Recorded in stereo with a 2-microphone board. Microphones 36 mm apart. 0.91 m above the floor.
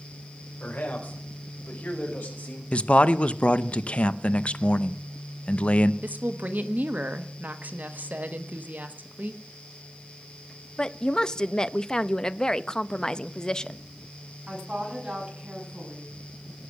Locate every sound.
0.6 s a man speaking: 65° left (ahead or behind), 4.5 m; by 2.6 s 60° left (ahead or behind), 6 m
2.7 s a man speaking: 40° left (ahead or behind), 0.6 m
6.0 s a woman speaking: 60° right (ahead or behind), 1.1 m
10.8 s a woman speaking: 25° left (ahead or behind), 0.6 m
14.5 s a woman speaking: 25° right (ahead or behind), 8.5 m